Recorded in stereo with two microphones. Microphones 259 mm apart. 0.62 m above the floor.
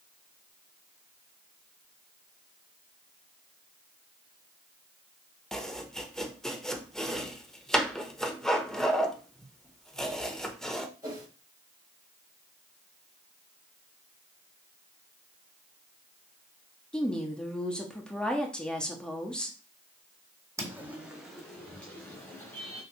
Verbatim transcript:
He knew the rules of propriety, I suppose.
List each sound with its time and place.
5.5 s chopping: centre (ahead or behind), 0.7 m
11.0 s a whoosh: 15° right (ahead or behind), 3.5 m
16.9 s a woman speaking: 5° left (ahead or behind), 0.9 m
20.6 s footsteps: 10° right (ahead or behind), 1.2 m; by 22.8 s 10° left (ahead or behind), 2.5 m